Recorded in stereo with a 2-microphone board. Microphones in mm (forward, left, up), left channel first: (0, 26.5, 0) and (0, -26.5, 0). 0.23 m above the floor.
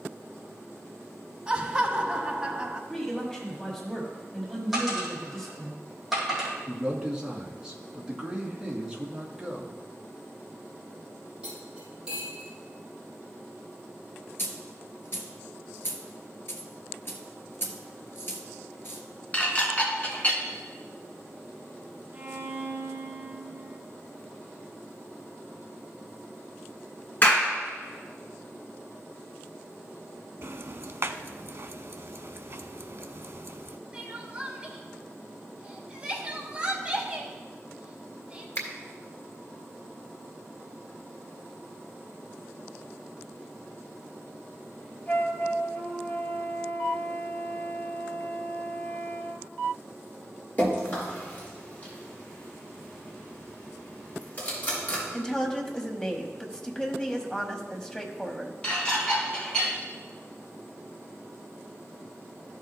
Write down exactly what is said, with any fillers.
Re-election of life's work and unyielding of the discipline. He rubbed his eyes, but the gray haze would not go. Intelligence is innate, but stupidity is honest and straightforward.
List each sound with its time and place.
1.5 s laughter: 15° right (ahead or behind), 1.2 m
2.9 s a man speaking: 10° left (ahead or behind), 1.3 m
4.7 s a dropped coin: 5° right (ahead or behind), 3.5 m
6.7 s a man speaking: 10° right (ahead or behind), 2.5 m
11.4 s cutlery clinking: 15° right (ahead or behind), 4.5 m
14.4 s a dropped coin: 50° left (ahead or behind), 1.2 m
19.3 s dishes clattering: 25° left (ahead or behind), 1.5 m
22.1 s a violin: 30° right (ahead or behind), 1.6 m
27.2 s a clap: 40° left (ahead or behind), 2.5 m
30.4 s ticking: 55° right (ahead or behind), 0.5 m
33.9 s crying: 20° right (ahead or behind), 1.6 m
38.5 s a finger snap: 65° left (ahead or behind), 2.5 m
45.1 s a flute: 30° left (ahead or behind), 1.0 m
50.6 s dripping: 30° left (ahead or behind), 4 m
55.1 s a woman speaking: 15° left (ahead or behind), 1.0 m
58.6 s dishes clattering: 15° left (ahead or behind), 4 m